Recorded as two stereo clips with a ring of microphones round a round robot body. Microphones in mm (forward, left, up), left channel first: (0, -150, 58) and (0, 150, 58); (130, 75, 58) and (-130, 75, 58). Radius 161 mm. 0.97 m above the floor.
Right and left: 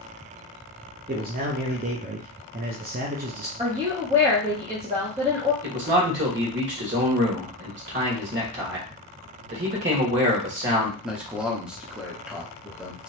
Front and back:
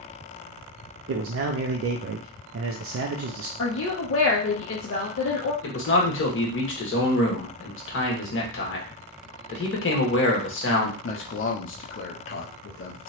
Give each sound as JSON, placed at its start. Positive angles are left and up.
{"t": 1.1, "sound": "a man speaking", "azimuth_deg": 150, "distance_m": 0.6}
{"t": 3.6, "sound": "a woman speaking", "azimuth_deg": 20, "distance_m": 0.9}
{"t": 5.6, "sound": "a man speaking", "azimuth_deg": 40, "distance_m": 1.6}
{"t": 11.0, "sound": "a man speaking", "azimuth_deg": 5, "distance_m": 0.9}